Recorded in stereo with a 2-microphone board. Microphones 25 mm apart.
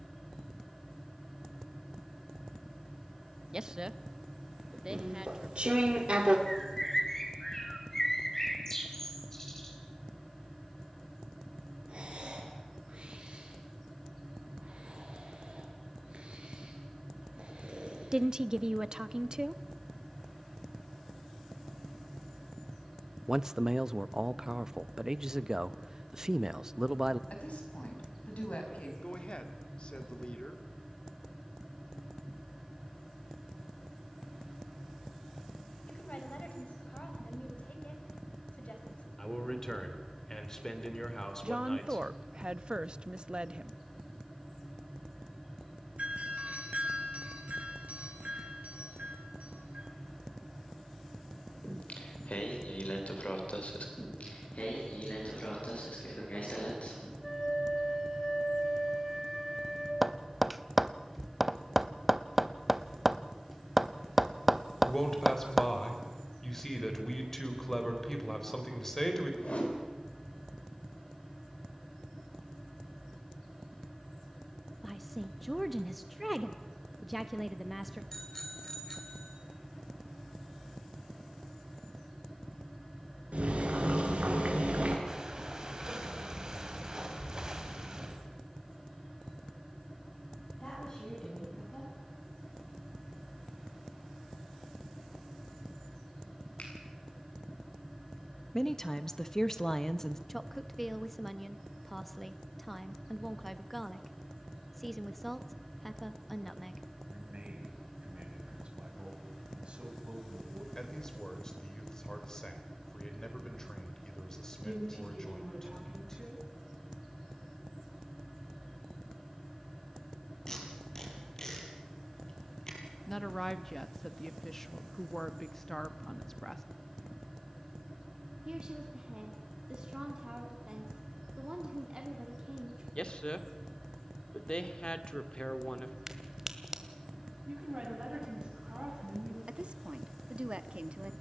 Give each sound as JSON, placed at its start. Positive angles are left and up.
{"t": 3.5, "sound": "a man speaking", "side_deg": -30, "distance_m": 0.6}
{"t": 4.9, "sound": "chewing", "side_deg": -50, "distance_m": 2.5}
{"t": 6.5, "sound": "a bird", "side_deg": 25, "distance_m": 3.5}
{"t": 11.9, "sound": "breathing", "side_deg": -50, "distance_m": 5.5}
{"t": 18.1, "sound": "a woman speaking", "side_deg": -30, "distance_m": 0.8}
{"t": 23.3, "sound": "a man speaking", "side_deg": -25, "distance_m": 0.6}
{"t": 27.3, "sound": "a woman speaking", "side_deg": 80, "distance_m": 5.5}
{"t": 29.0, "sound": "a man speaking", "side_deg": 45, "distance_m": 2.0}
{"t": 35.9, "sound": "a woman speaking", "side_deg": 65, "distance_m": 4.5}
{"t": 39.2, "sound": "a man speaking", "side_deg": 20, "distance_m": 3.0}
{"t": 41.4, "sound": "a woman speaking", "side_deg": -45, "distance_m": 0.5}
{"t": 46.0, "sound": "a doorbell", "side_deg": -75, "distance_m": 6.5}
{"t": 51.6, "sound": "singing", "side_deg": 75, "distance_m": 3.5}
{"t": 54.0, "sound": "singing", "side_deg": 75, "distance_m": 8.5}
{"t": 57.2, "sound": "a flute", "side_deg": -5, "distance_m": 4.0}
{"t": 60.0, "sound": "tapping", "side_deg": -5, "distance_m": 0.7}
{"t": 64.8, "sound": "a man speaking", "side_deg": 10, "distance_m": 4.0}
{"t": 69.4, "sound": "a whoosh", "side_deg": 60, "distance_m": 4.0}
{"t": 74.8, "sound": "a woman speaking", "side_deg": 0, "distance_m": 0.8}
{"t": 78.1, "sound": "a bicycle bell", "side_deg": 10, "distance_m": 2.5}
{"t": 83.3, "sound": "boiling", "side_deg": -80, "distance_m": 4.5}
{"t": 85.1, "sound": "breathing", "side_deg": -35, "distance_m": 3.0}
{"t": 90.6, "sound": "a woman speaking", "side_deg": 35, "distance_m": 6.5}
{"t": 96.6, "sound": "a finger snap", "side_deg": 75, "distance_m": 7.5}
{"t": 98.5, "sound": "a woman speaking", "side_deg": 20, "distance_m": 1.0}
{"t": 100.3, "sound": "a woman speaking", "side_deg": 10, "distance_m": 0.9}
{"t": 107.1, "sound": "a man speaking", "side_deg": -55, "distance_m": 4.0}
{"t": 110.8, "sound": "a man speaking", "side_deg": 30, "distance_m": 3.5}
{"t": 114.6, "sound": "a woman speaking", "side_deg": 20, "distance_m": 8.0}
{"t": 120.5, "sound": "tape being pulled", "side_deg": 30, "distance_m": 4.5}
{"t": 123.1, "sound": "a woman speaking", "side_deg": 10, "distance_m": 0.8}
{"t": 128.4, "sound": "a woman speaking", "side_deg": -35, "distance_m": 2.0}
{"t": 132.9, "sound": "a man speaking", "side_deg": 40, "distance_m": 1.6}
{"t": 136.1, "sound": "a crack", "side_deg": -15, "distance_m": 1.7}
{"t": 137.5, "sound": "a woman speaking", "side_deg": -45, "distance_m": 5.5}
{"t": 139.5, "sound": "a woman speaking", "side_deg": -50, "distance_m": 1.1}